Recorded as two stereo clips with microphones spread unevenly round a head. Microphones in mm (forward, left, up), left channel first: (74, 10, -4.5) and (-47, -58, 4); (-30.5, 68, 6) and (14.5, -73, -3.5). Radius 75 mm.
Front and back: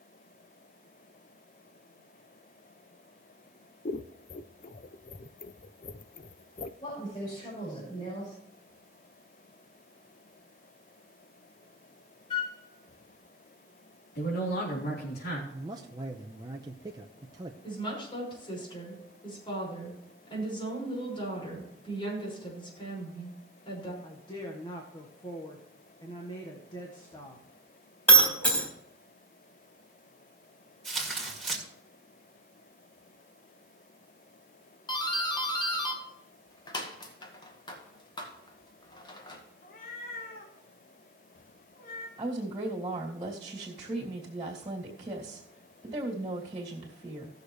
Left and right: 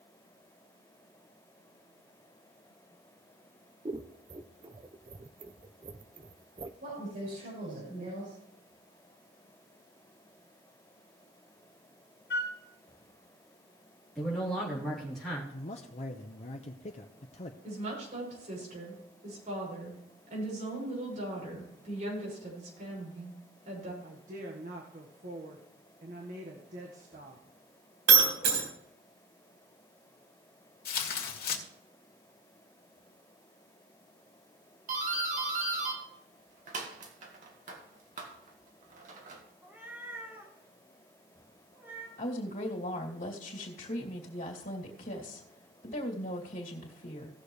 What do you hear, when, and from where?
3.9 s scissors: 10° right, 0.6 m
6.8 s a woman speaking: 30° right, 5.5 m
12.3 s a flute: 90° left, 2.5 m
14.2 s a man speaking: 20° left, 3.5 m
15.5 s a man speaking: 150° left, 0.7 m
17.6 s a woman speaking: 25° right, 5.5 m
24.0 s a woman speaking: 30° right, 1.5 m
28.1 s breaking glass: 50° right, 3.5 m
30.9 s tearing paper: 120° left, 2 m
34.9 s a doorbell: 30° right, 1.9 m
39.6 s a cat meowing: 10° left, 2.5 m
42.2 s a woman speaking: 145° left, 2.5 m